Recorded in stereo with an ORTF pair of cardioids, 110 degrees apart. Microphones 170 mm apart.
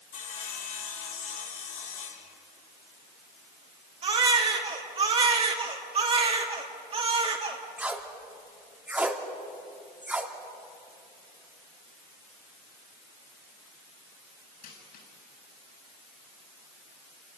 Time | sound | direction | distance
0.1 | sawing | 50° left | 3 m
4.0 | a baby crying | 35° right | 3 m
7.8 | tape being pulled | 10° right | 2.5 m
14.6 | a dropped coin | 65° left | 10 m